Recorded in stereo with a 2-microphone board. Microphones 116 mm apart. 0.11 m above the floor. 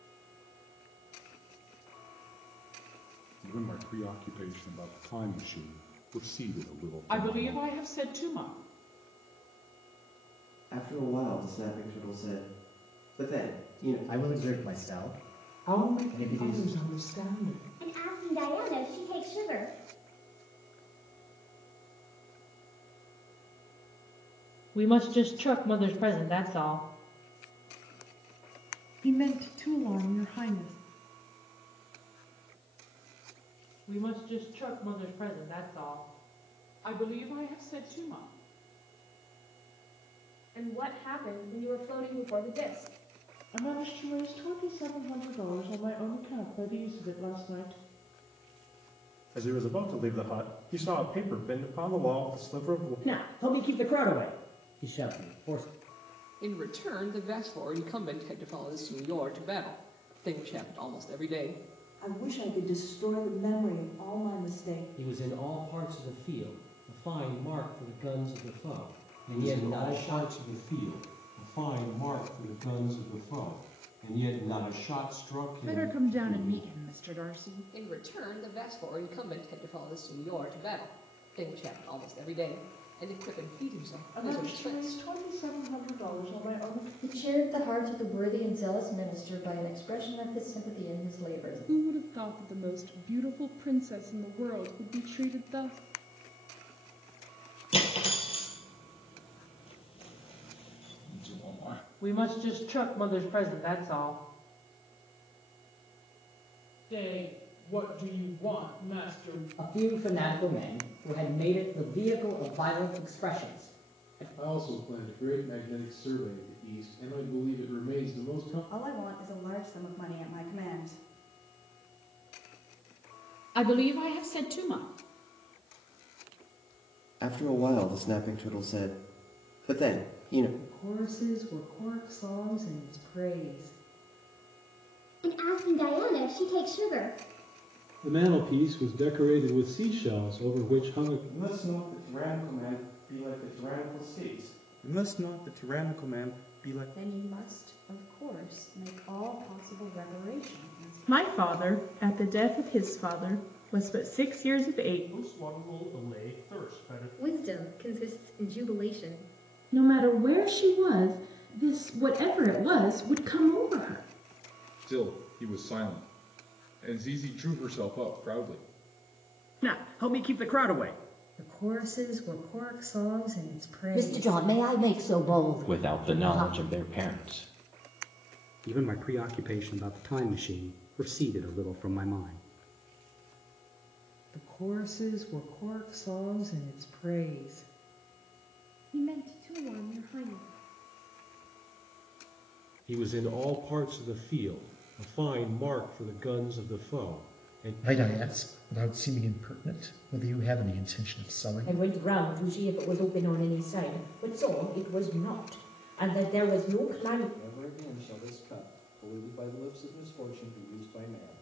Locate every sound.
3.4 s a man speaking: 60° left (ahead or behind), 3 m; by 7.8 s 5° right (ahead or behind), 2.0 m
7.1 s a woman speaking: 25° left (ahead or behind), 3 m
10.7 s a man speaking: 65° left (ahead or behind), 6 m
14.1 s a man speaking: 50° left (ahead or behind), 4.5 m
15.7 s a woman speaking: 60° left (ahead or behind), 5.5 m
17.8 s a woman speaking: 35° left (ahead or behind), 8 m
24.8 s a woman speaking: 60° left (ahead or behind), 2.5 m
29.0 s a woman speaking: 20° left (ahead or behind), 1.9 m
33.9 s a woman speaking: 65° left (ahead or behind), 8 m
36.8 s a woman speaking: 40° left (ahead or behind), 5 m
40.5 s a woman speaking: 75° left (ahead or behind), 6 m
43.5 s a woman speaking: 55° left (ahead or behind), 3 m
49.4 s a man speaking: 5° left (ahead or behind), 4 m
53.0 s a man speaking: 30° left (ahead or behind), 3.5 m
56.4 s a man speaking: centre (ahead or behind), 3 m
62.0 s a woman speaking: 65° left (ahead or behind), 5.5 m
65.0 s a man speaking: 25° left (ahead or behind), 3 m
69.3 s a man speaking: 50° left (ahead or behind), 5 m
75.7 s a woman speaking: 20° right (ahead or behind), 1.3 m
77.7 s a man speaking: 40° left (ahead or behind), 4 m
84.2 s a woman speaking: 70° left (ahead or behind), 7 m
87.0 s a woman speaking: 45° left (ahead or behind), 7 m
91.7 s a woman speaking: 30° right (ahead or behind), 1.6 m
97.7 s cutlery clinking: 55° left (ahead or behind), 1.3 m
102.0 s a woman speaking: 65° left (ahead or behind), 3.5 m
106.9 s a woman speaking: 60° left (ahead or behind), 7.5 m
109.6 s a man speaking: 70° left (ahead or behind), 4.5 m
114.4 s a man speaking: 45° left (ahead or behind), 6 m
118.7 s a woman speaking: 70° left (ahead or behind), 4.5 m
123.5 s a woman speaking: 50° left (ahead or behind), 2.5 m
127.2 s a man speaking: 45° left (ahead or behind), 1.9 m
130.6 s a woman speaking: 45° left (ahead or behind), 5 m
135.2 s a woman speaking: 40° left (ahead or behind), 3.5 m
138.0 s a man speaking: 35° right (ahead or behind), 1.6 m
141.3 s a man speaking: 40° left (ahead or behind), 6.5 m
144.8 s a man speaking: 25° left (ahead or behind), 1.4 m
146.9 s a woman speaking: 15° left (ahead or behind), 4.5 m
151.1 s a woman speaking: 20° left (ahead or behind), 1.4 m
155.1 s a man speaking: 45° left (ahead or behind), 3.5 m
157.2 s a woman speaking: 15° left (ahead or behind), 1.8 m
159.7 s a woman speaking: 35° right (ahead or behind), 1.7 m
164.9 s a man speaking: centre (ahead or behind), 1.6 m
169.6 s a man speaking: 10° left (ahead or behind), 1.2 m
171.4 s a woman speaking: 25° right (ahead or behind), 1.8 m
173.9 s a woman speaking: 30° left (ahead or behind), 3 m
175.7 s a man speaking: 10° left (ahead or behind), 2.5 m
178.7 s a man speaking: 10° right (ahead or behind), 1.1 m
184.3 s a woman speaking: 25° left (ahead or behind), 1.8 m
188.9 s a woman speaking: 20° right (ahead or behind), 2 m
192.9 s a man speaking: 10° right (ahead or behind), 1.2 m
197.8 s a man speaking: 10° left (ahead or behind), 1.6 m
201.7 s a woman speaking: 60° left (ahead or behind), 6 m
207.4 s a man speaking: 75° left (ahead or behind), 7.5 m